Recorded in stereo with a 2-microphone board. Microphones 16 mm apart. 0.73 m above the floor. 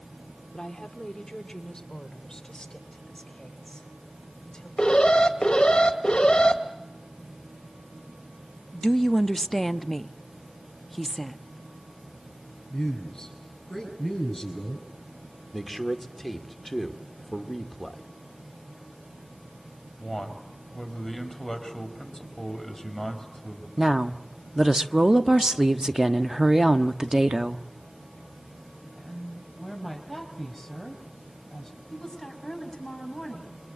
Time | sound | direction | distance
0.5 | a woman speaking | 35° left (ahead or behind) | 2.5 m
4.8 | an alarm | 65° left (ahead or behind) | 2 m
8.7 | a woman speaking | 15° left (ahead or behind) | 0.7 m
12.7 | a man speaking | 35° left (ahead or behind) | 7.5 m
15.5 | a man speaking | 35° left (ahead or behind) | 2.5 m
20.0 | a man speaking | 40° left (ahead or behind) | 4 m
23.8 | a woman speaking | 40° right (ahead or behind) | 1.1 m
28.9 | a woman speaking | 20° left (ahead or behind) | 4 m
31.9 | a woman speaking | 35° left (ahead or behind) | 6.5 m